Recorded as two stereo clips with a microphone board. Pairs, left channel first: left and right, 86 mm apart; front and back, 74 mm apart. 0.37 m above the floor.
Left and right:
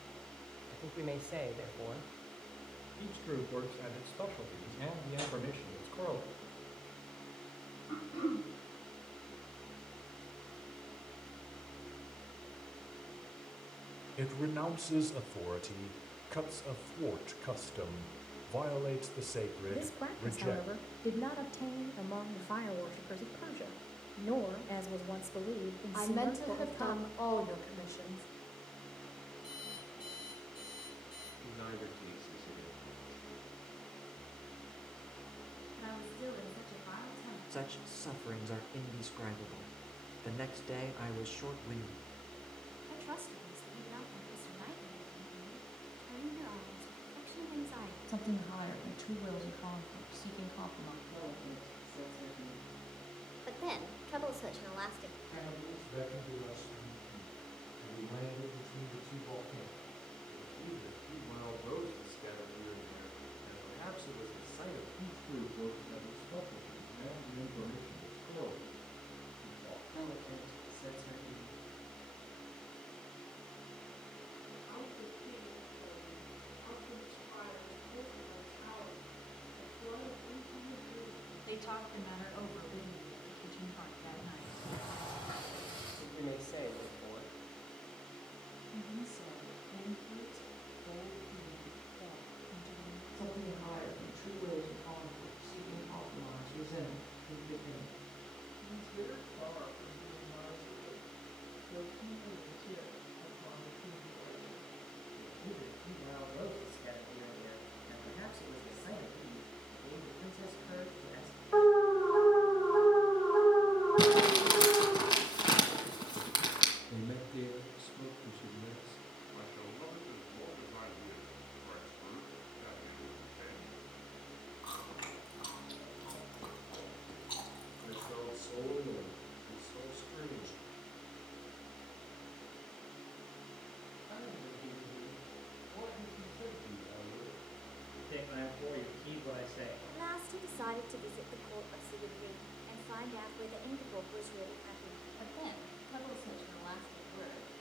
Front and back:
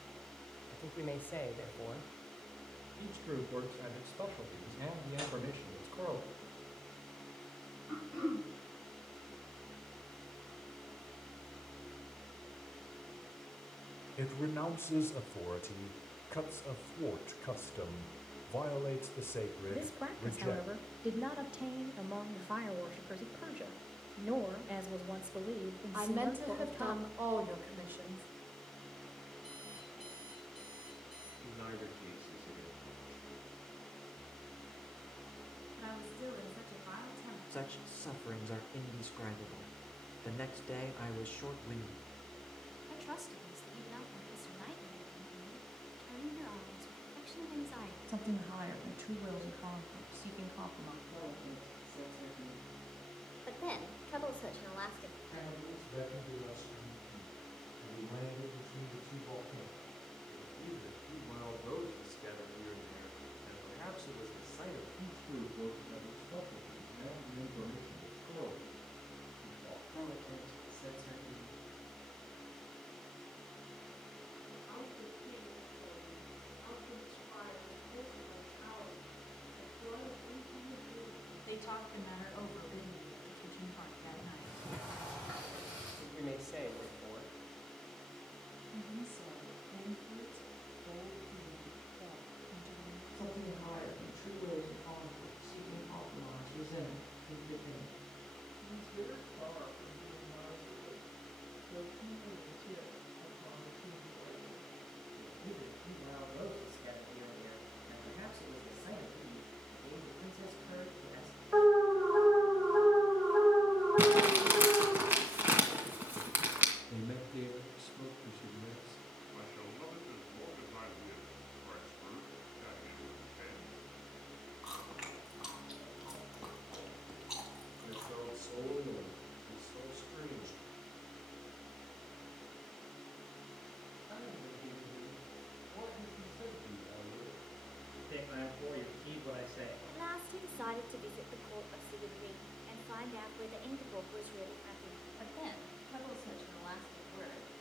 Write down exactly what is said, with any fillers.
I think we may say, therefore, each group works at its specialties and the information is correlated. It renounces authority, cuts athwart custom, violates the sacred, This practice, reject. however, did not obtain among the fire worshippers of Persia, nor, as was once believed, in I meant to have done all your commissions. In neither case is it But I was still in such a vile temper. Such sufferings are indescribable. The next day I was short-winded. I trusted you, so you did not want this nightmare in me, turning your eyes with affectionate anxiety. Something higher than two wills in conflict, seeking compromise. But then, trouble is such an elastic. Animals beckoned to us, and we landed between the two volcanoes. Either two wild roses scattered here and there, and perhaps it was the sight of each group working at its specialties and the information was correlated. Correlated, said Sir. They talked the matter over bitterly at the kitchen party that night. You may say, therefore. And he said, Benefits, gold, and fell into the something higher than true ways of conflict, seeking compromise, resentment, and dignity. Consider far from being mindful, so people will get upon the truth of it. Either two wild roses scattered here and there, and perhaps it was the sight of these that gave the princess courage to ask. They met there, spoke to submits. I shall love it as long as I live, cries Bert, tapping with his pen. I felt so alone and so strange. I am looking at you. What did you say to you, Elwood? Take my implore you, heed what I say. At last he decided to visit the court of Sigurdriv and find out whether Ingeborg was really happy. But then, trouble is such an elastic word.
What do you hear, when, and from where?
0.7 s a man speaking: 30° right, 1.0 m
3.0 s a man speaking: 150° left, 1.3 m
5.2 s tearing paper: 95° left, 7.5 m
7.9 s throat clearing: 95° left, 5.5 m
14.2 s a man speaking: straight ahead, 1.0 m
19.7 s a woman speaking: 115° left, 1.1 m
25.9 s a woman speaking: 125° left, 1.4 m
29.4 s an alarm clock: 100° left, 4 m
31.4 s a man speaking: 110° left, 2 m
35.8 s a woman speaking: 125° left, 4 m
37.5 s a man speaking: 30° left, 0.8 m
42.9 s a woman speaking: 95° right, 1.3 m
48.1 s a woman speaking: 120° left, 2 m
51.0 s a woman speaking: 105° left, 7.5 m
53.5 s a woman speaking: 10° right, 1.1 m
55.3 s a man speaking: 55° left, 3 m
60.3 s a man speaking: 80° left, 3 m
65.0 s a man speaking: 140° left, 5 m
69.9 s a woman speaking: 70° left, 3.5 m
74.7 s a woman speaking: 80° left, 6 m
81.5 s a woman speaking: 50° left, 2.5 m
84.2 s a sliding door: 105° left, 5.5 m
85.9 s a man speaking: 95° left, 2 m
88.7 s a woman speaking: 125° left, 2.5 m
93.1 s a woman speaking: 55° left, 3 m
98.6 s a woman speaking: 130° left, 7.5 m
105.2 s a man speaking: 140° left, 4.5 m
111.5 s an alarm: 135° left, 2.5 m
114.0 s crumpling: 120° left, 2 m
116.9 s a man speaking: 90° left, 3 m
119.3 s a man speaking: 90° left, 3 m
124.6 s chewing: 95° left, 2.5 m
127.8 s a man speaking: 140° left, 4 m
134.1 s a man speaking: 90° left, 2.5 m
138.1 s a man speaking: 110° left, 4.5 m
139.9 s a woman speaking: 125° right, 0.9 m
145.2 s a woman speaking: 80° left, 2.5 m